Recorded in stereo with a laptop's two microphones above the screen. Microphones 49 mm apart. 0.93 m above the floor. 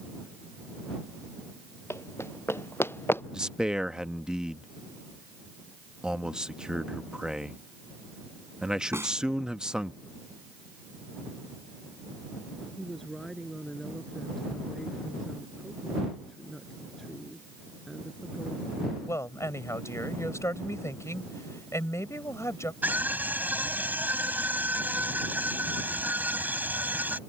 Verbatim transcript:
Despair had indeed almost secured her prey, and I should soon have sunk. He was riding on an elephant away from some coconut nut tree and the pagoda. Well, anyhow, dear, you have started me thinking, and maybe we'll have Juck.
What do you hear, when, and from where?
1.9 s running footsteps: 60° left (ahead or behind); by 3.2 s 50° left (ahead or behind)
3.3 s a man speaking: 15° right (ahead or behind)
8.9 s a snare drum: 60° right (ahead or behind)
12.8 s a woman speaking: 5° left (ahead or behind)
19.1 s a woman speaking: 75° left (ahead or behind)
22.8 s a scream: 35° right (ahead or behind)